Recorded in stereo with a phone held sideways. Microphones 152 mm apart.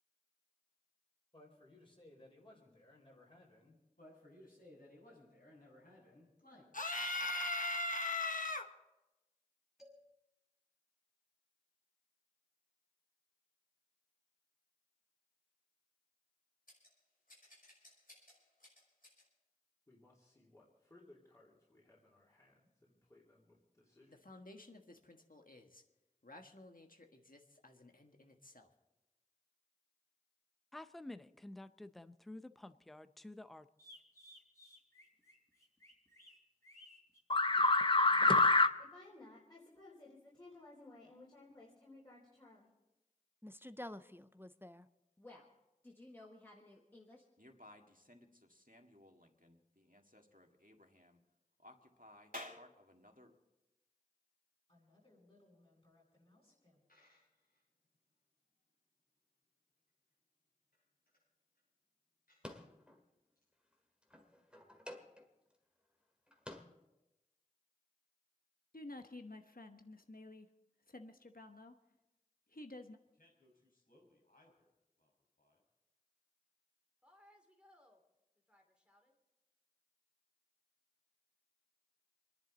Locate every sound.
1.3 s a man speaking: 35° left (ahead or behind), 4.5 m
4.0 s a man speaking: 80° left, 9.5 m
6.7 s a scream: 65° left (ahead or behind), 1.4 m
9.8 s a man speaking: centre (ahead or behind), 1.4 m
16.7 s scissors: 75° left (ahead or behind), 6 m
19.9 s a man speaking: 25° left (ahead or behind), 3 m
24.1 s a man speaking: 70° left (ahead or behind), 1.6 m
30.7 s a woman speaking: centre (ahead or behind), 0.5 m
33.8 s a bird: 20° left (ahead or behind), 3.5 m
37.3 s an alarm: 35° left (ahead or behind), 0.6 m
38.8 s a woman speaking: 30° left (ahead or behind), 4 m
43.4 s a woman speaking: 15° right (ahead or behind), 0.6 m
45.2 s a woman speaking: 15° left (ahead or behind), 1.6 m
47.4 s a man speaking: 70° right (ahead or behind), 1.8 m
52.3 s a clap: 80° right, 2 m
54.7 s a woman speaking: 40° left (ahead or behind), 7.5 m
56.9 s a dropped coin: 75° left (ahead or behind), 9.5 m
62.4 s a rattle: 5° right (ahead or behind), 1.6 m
68.7 s a woman speaking: 80° left, 1.0 m
73.1 s a man speaking: 75° left (ahead or behind), 5.5 m
77.0 s a woman speaking: 10° right (ahead or behind), 3 m